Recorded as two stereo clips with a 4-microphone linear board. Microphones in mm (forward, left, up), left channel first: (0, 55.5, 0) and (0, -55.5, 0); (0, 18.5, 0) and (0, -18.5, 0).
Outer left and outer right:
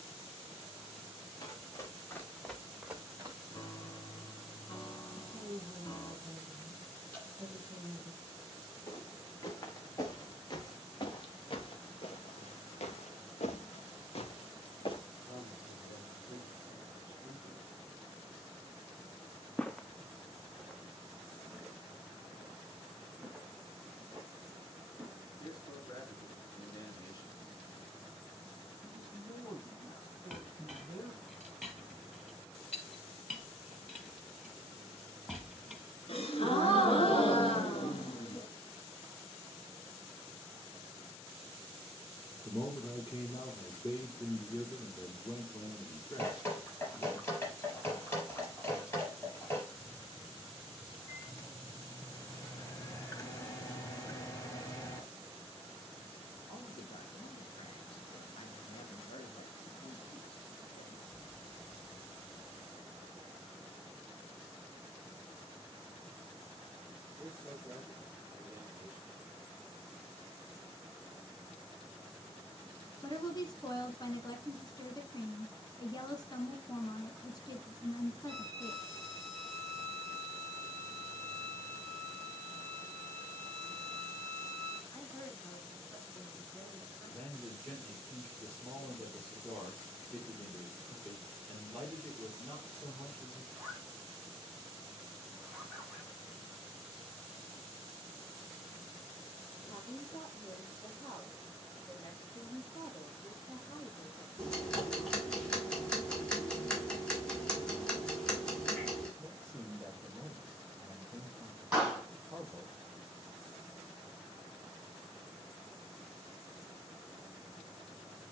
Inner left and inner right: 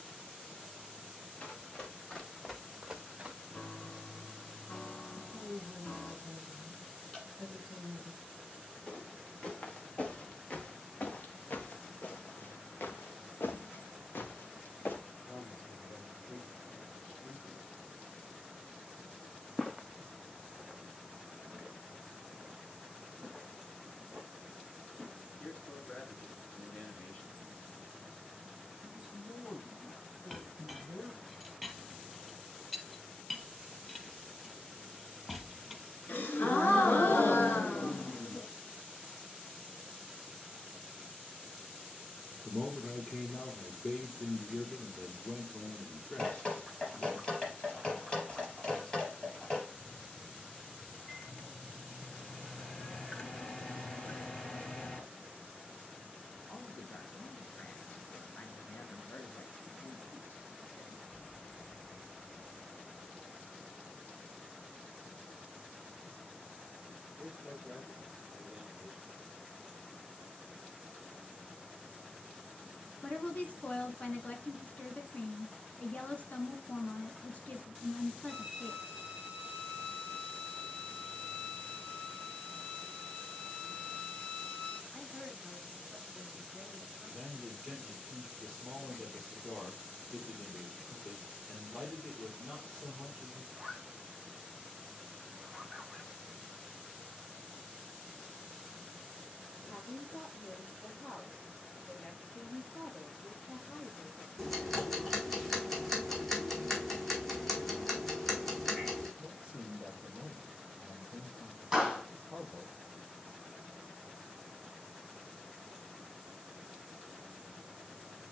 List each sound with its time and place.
1.4 s running footsteps: 35° left (ahead or behind), 2.5 m; by 3.4 s 35° right (ahead or behind), 1.5 m
3.5 s a piano: 40° left (ahead or behind), 1.1 m
5.2 s a woman speaking: 20° right (ahead or behind), 4.5 m
7.1 s dripping: 15° left (ahead or behind), 5 m
8.9 s footsteps: 25° left (ahead or behind), 2.5 m; by 15.0 s 50° left (ahead or behind), 1.4 m
15.3 s a man speaking: 30° left (ahead or behind), 3.5 m
19.6 s footsteps: 10° left (ahead or behind), 0.6 m; by 25.2 s 10° right (ahead or behind), 6.5 m
25.4 s a man speaking: 35° left (ahead or behind), 2.5 m
28.8 s a man speaking: 5° right (ahead or behind), 4.5 m
30.3 s a clink: 5° left (ahead or behind), 2 m
36.1 s a gasp: 60° left (ahead or behind), 1.2 m
42.5 s a man speaking: 35° left (ahead or behind), 2.5 m
46.2 s dripping: 20° left (ahead or behind), 4.5 m
49.7 s a microwave: 30° left (ahead or behind), 2.5 m
56.5 s a man speaking: 55° left (ahead or behind), 2 m
61.1 s an explosion: 35° left (ahead or behind), 2.5 m
67.2 s a man speaking: 20° right (ahead or behind), 4 m
73.0 s a woman speaking: 40° left (ahead or behind), 1.8 m
78.3 s a violin: 5° left (ahead or behind), 5.5 m
84.9 s a woman speaking: 20° left (ahead or behind), 1.3 m
87.1 s a man speaking: 10° left (ahead or behind), 4 m
93.5 s a zipper: 10° right (ahead or behind), 5.5 m
99.7 s a woman speaking: 35° left (ahead or behind), 3 m
104.4 s ticking: 5° left (ahead or behind), 2 m
109.2 s a man speaking: 20° right (ahead or behind), 4.5 m
111.7 s a clap: 10° right (ahead or behind), 4.5 m